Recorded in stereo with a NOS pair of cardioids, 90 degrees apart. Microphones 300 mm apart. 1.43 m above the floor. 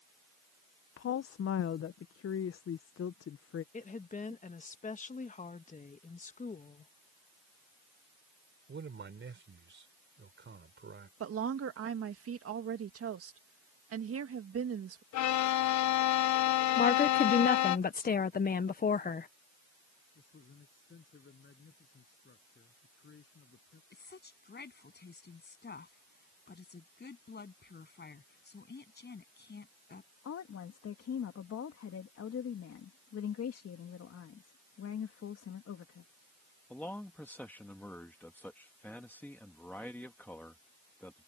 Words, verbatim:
Paul smiled at the curiously stilted phrase. It had been an especially hard day in school. One of my nephews, Elkanah Pariah. But longer I my feet already toast, and here have been in this... Margaret could do nothing but stare at the man before her. This was an extensive and magnificent structure, the creation of the... It's such dreadful-tasting stuff, but it's a good blood purifier, so Aunt Janet can't... Uh... All at once there came up a bald-headed, elderly man with ingratiating little eyes, wearing a full summer overcoat. A long procession emerged of such fantasy and variety of color that the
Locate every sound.
1.0 s a woman speaking: 50° left
3.7 s a woman speaking: 25° left
8.7 s a man speaking: 40° right
11.2 s a woman speaking: 50° right
15.1 s a violin: 70° left
16.8 s a woman speaking: 30° left
20.1 s a man speaking: 40° left
23.9 s a woman speaking: 35° left
30.2 s a woman speaking: 55° left
36.7 s a man speaking: 5° left